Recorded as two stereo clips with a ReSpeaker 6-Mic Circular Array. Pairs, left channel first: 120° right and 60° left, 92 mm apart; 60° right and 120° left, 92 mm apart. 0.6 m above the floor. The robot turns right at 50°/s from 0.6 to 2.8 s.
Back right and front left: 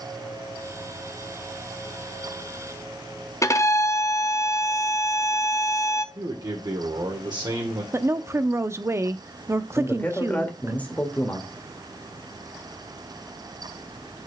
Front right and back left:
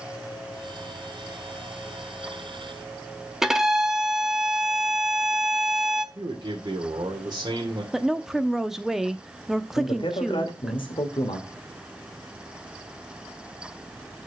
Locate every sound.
3.4 s a violin: 160° right, 0.7 m
6.2 s a man speaking: 90° left, 1.8 m
7.9 s a woman speaking: 35° left, 0.6 m
9.8 s a man speaking: 50° right, 1.6 m